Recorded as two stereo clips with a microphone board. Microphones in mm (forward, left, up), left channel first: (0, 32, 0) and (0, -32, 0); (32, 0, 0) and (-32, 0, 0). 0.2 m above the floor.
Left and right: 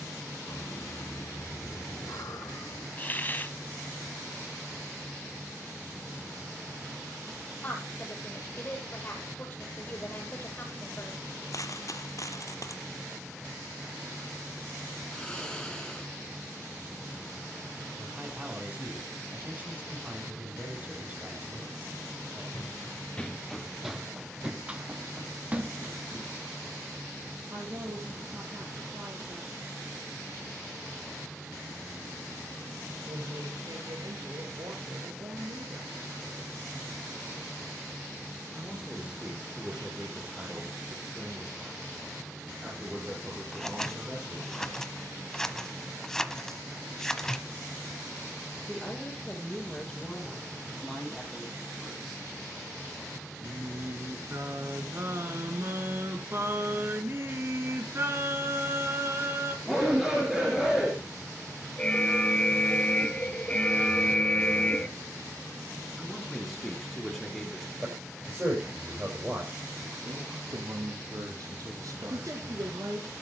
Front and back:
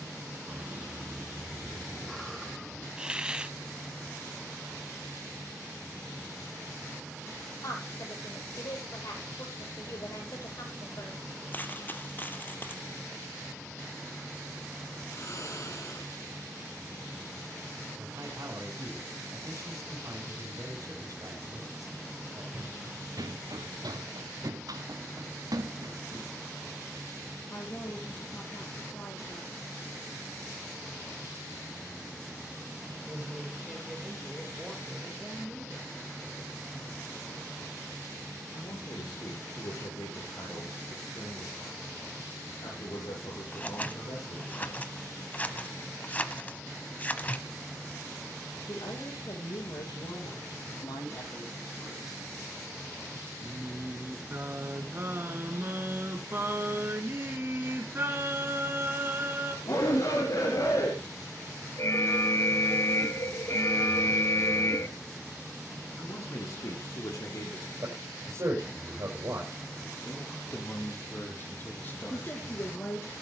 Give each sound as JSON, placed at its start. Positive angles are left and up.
{"t": 0.5, "sound": "laughter", "azimuth_deg": 125, "distance_m": 2.5}
{"t": 3.0, "sound": "a hiss", "azimuth_deg": 120, "distance_m": 0.9}
{"t": 7.6, "sound": "a woman speaking", "azimuth_deg": 30, "distance_m": 5.5}
{"t": 11.5, "sound": "a dropped coin", "azimuth_deg": 60, "distance_m": 1.2}
{"t": 15.1, "sound": "snoring", "azimuth_deg": 15, "distance_m": 3.0}
{"t": 18.0, "sound": "a man speaking", "azimuth_deg": -155, "distance_m": 5.5}
{"t": 22.5, "sound": "running footsteps", "azimuth_deg": 130, "distance_m": 0.6}
{"t": 27.5, "sound": "a woman speaking", "azimuth_deg": -50, "distance_m": 4.5}
{"t": 33.0, "sound": "a woman speaking", "azimuth_deg": -100, "distance_m": 5.5}
{"t": 38.5, "sound": "a man speaking", "azimuth_deg": -10, "distance_m": 7.5}
{"t": 43.5, "sound": "scissors", "azimuth_deg": 20, "distance_m": 1.1}
{"t": 48.7, "sound": "a woman speaking", "azimuth_deg": 10, "distance_m": 7.0}
{"t": 50.7, "sound": "a man speaking", "azimuth_deg": 0, "distance_m": 10.0}
{"t": 53.4, "sound": "singing", "azimuth_deg": -130, "distance_m": 2.5}
{"t": 59.6, "sound": "a shout", "azimuth_deg": -5, "distance_m": 3.5}
{"t": 61.8, "sound": "an alarm", "azimuth_deg": 25, "distance_m": 1.1}
{"t": 66.0, "sound": "a man speaking", "azimuth_deg": 5, "distance_m": 3.5}
{"t": 67.8, "sound": "a man speaking", "azimuth_deg": -155, "distance_m": 5.5}
{"t": 70.0, "sound": "a man speaking", "azimuth_deg": -60, "distance_m": 6.0}
{"t": 72.1, "sound": "a woman speaking", "azimuth_deg": -50, "distance_m": 2.5}